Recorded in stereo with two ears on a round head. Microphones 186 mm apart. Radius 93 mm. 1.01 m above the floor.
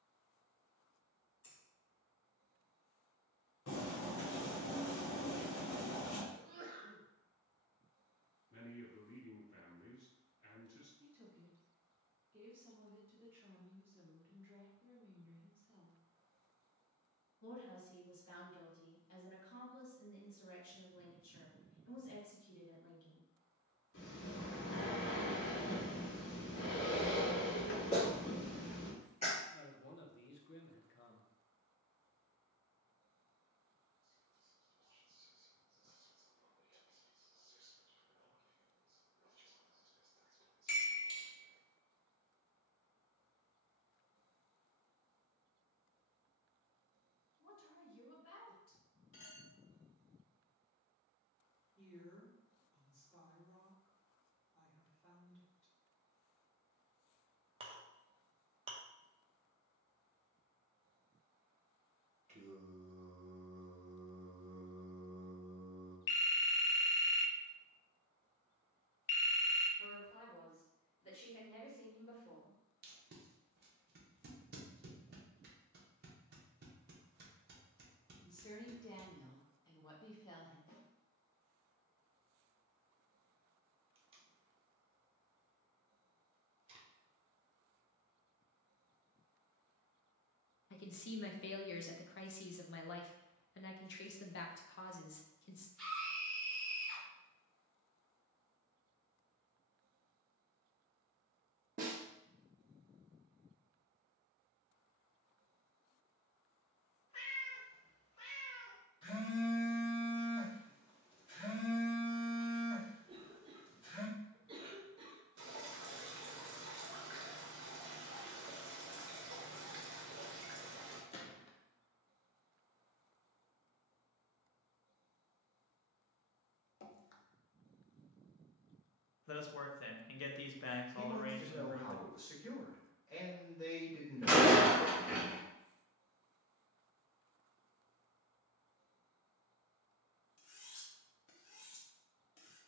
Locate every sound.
1.4 s a finger snap: 70° left (ahead or behind), 1.6 m
3.7 s boiling: 75° left (ahead or behind), 1.3 m
6.3 s a sneeze: 40° right (ahead or behind), 0.6 m
8.5 s a man speaking: 40° left (ahead or behind), 1.9 m
11.0 s a woman speaking: 10° right (ahead or behind), 0.9 m
17.4 s a woman speaking: 75° left (ahead or behind), 1.6 m
23.9 s breathing: 60° left (ahead or behind), 1.1 m
27.9 s a clap: 30° left (ahead or behind), 1.5 m
29.5 s a man speaking: 55° left (ahead or behind), 0.6 m
34.0 s whispering: 50° right (ahead or behind), 1.0 m
40.7 s a chime: 40° left (ahead or behind), 1.2 m
47.4 s a woman speaking: 70° left (ahead or behind), 1.4 m
49.1 s a clink: 60° left (ahead or behind), 1.8 m
51.8 s a woman speaking: 5° left (ahead or behind), 1.7 m
57.6 s a clink: 25° right (ahead or behind), 0.5 m
62.3 s singing: 35° right (ahead or behind), 1.0 m
66.1 s a phone ringing: 55° left (ahead or behind), 0.5 m
69.8 s a woman speaking: 30° left (ahead or behind), 1.3 m
72.8 s tape being pulled: 50° right (ahead or behind), 0.8 m
78.2 s a woman speaking: 20° left (ahead or behind), 0.8 m
80.7 s a snare drum: 40° left (ahead or behind), 1.6 m
84.0 s tape being pulled: 30° right (ahead or behind), 0.7 m
90.7 s a woman speaking: 55° left (ahead or behind), 0.6 m
95.8 s a scream: 5° left (ahead or behind), 1.3 m
101.8 s a snare drum: 40° right (ahead or behind), 0.7 m
107.1 s a cat meowing: 30° left (ahead or behind), 0.8 m
109.0 s a phone buzzing: 25° left (ahead or behind), 1.6 m
113.1 s a cough: 25° right (ahead or behind), 0.6 m
115.4 s dripping: 60° right (ahead or behind), 0.9 m
121.1 s a gunshot: 30° left (ahead or behind), 0.5 m
126.8 s dripping: 60° left (ahead or behind), 0.5 m
129.3 s a man speaking: 70° left (ahead or behind), 0.6 m
131.0 s a man speaking: 20° left (ahead or behind), 1.5 m
134.2 s a door slam: 10° right (ahead or behind), 0.9 m
140.4 s cutlery clinking: 80° left, 0.9 m